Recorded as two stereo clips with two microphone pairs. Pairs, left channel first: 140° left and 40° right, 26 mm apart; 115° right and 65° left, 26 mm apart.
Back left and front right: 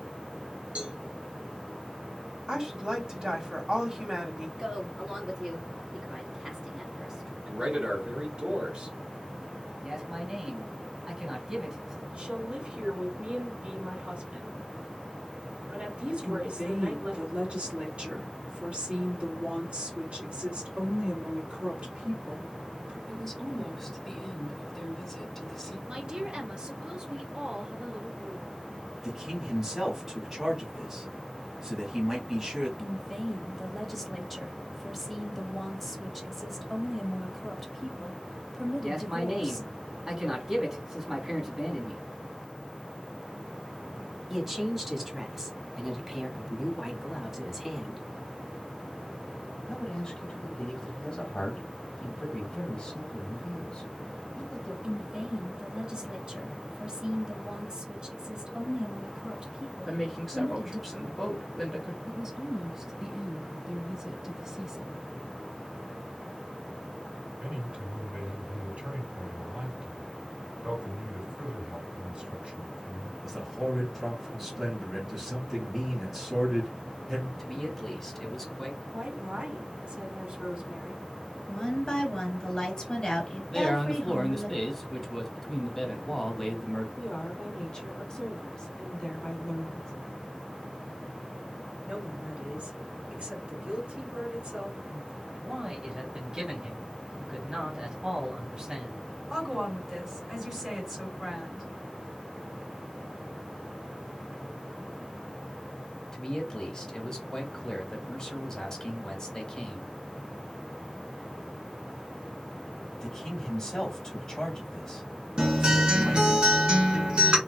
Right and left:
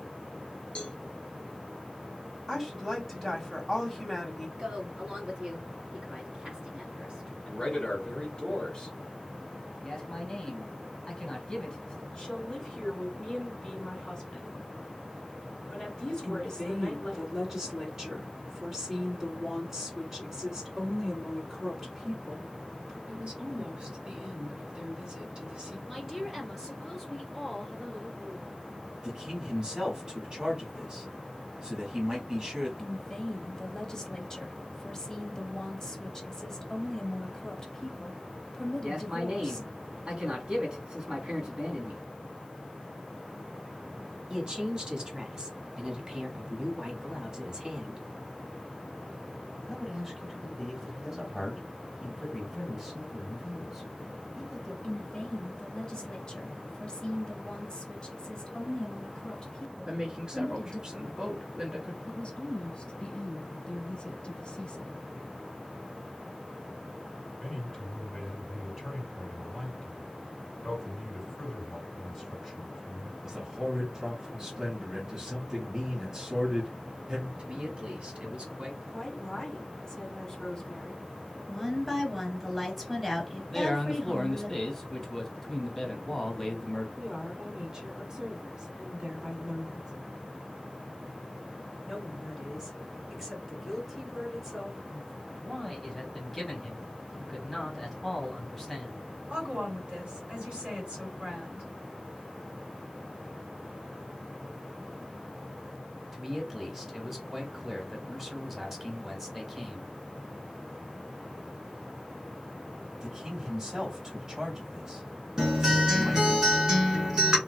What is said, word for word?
I should like to die for all humanity. Go, along with you, he cried, casting at first. And right at our very doors. He asked my name. I cannot give it. She'll live here with me and be my husband. But at these words, the night left the legislature, foreseeing the wants which exist only among a corrupt people. It was almost the end of their visit to the sea. My dear Emma, suppose we all have a little room. The king himself took charge of this, so that he might be sure. In vain, the legislature, foreseeing the wants which exist only among a corrupt people, permitted divorce. Yes, my name. I cannot give it, since my parents abandoned me. He had changed his dress, and had a pair of new white gloves in his hand. I would ask you to believe that he has a heart in very, very snubbing views. In vain, the legislature, foreseeing the wants which exist only among a corrupt people. By making several trips in the boat, Linda could... It was almost the end of their visit to the seaside. Many to whom they had been the turning point in their lifetime felt the need of further help and instruction. With a horrid drop from splendor into something mean and sordid, and... To me at least, it was quite... Quite right, said Nurse Rosemary. One by one, the lights went out in there every on the floor in the space, which was between the bed and wall, lay the murder. We are by nature observers, and thereby learned. No one, that is, except the guilty bird itself. Why it had been given him, he could not at all understand. I'll go on with this, as you say it's so grand. To me at least, it was quite clear that Mercer was asking whence they came. The king himself took charge of this.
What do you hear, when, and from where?
0.8 s a cowbell: 70° right, 1.3 m
2.5 s a woman speaking: 20° right, 1.4 m
4.6 s a woman speaking: 20° left, 2 m
7.5 s a man speaking: 50° right, 1.8 m
9.8 s a man speaking: 95° right, 1.4 m
12.1 s a woman speaking: 50° right, 2 m
16.2 s a woman speaking: 10° right, 2.5 m
23.1 s a woman speaking: 50° left, 1.6 m
25.9 s a woman speaking: 15° right, 2.5 m
29.0 s a man speaking: 25° left, 1.2 m
32.8 s a woman speaking: 120° right, 0.9 m
38.8 s a man speaking: 20° left, 1.6 m
44.3 s a woman speaking: 30° left, 1.2 m
49.7 s a man speaking: 130° left, 1.5 m
54.8 s a woman speaking: 65° right, 1.6 m
59.9 s a woman speaking: 50° left, 1.0 m
62.1 s a woman speaking: 95° right, 1.3 m
67.4 s a man speaking: 15° right, 3 m
73.2 s a man speaking: 25° left, 1.3 m
77.4 s a man speaking: 60° left, 1.4 m
78.9 s a woman speaking: 45° right, 1.7 m
81.5 s a woman speaking: 150° left, 1.7 m
83.5 s a man speaking: 150° right, 1.1 m
87.0 s a woman speaking: 105° left, 1.1 m
91.8 s a woman speaking: 20° right, 2.5 m
95.3 s a man speaking: 40° right, 1.3 m
99.3 s a woman speaking: 35° left, 2.5 m
106.1 s a man speaking: 115° left, 1.3 m
113.0 s a man speaking: 85° left, 1.6 m
115.4 s a guitar: 5° left, 2 m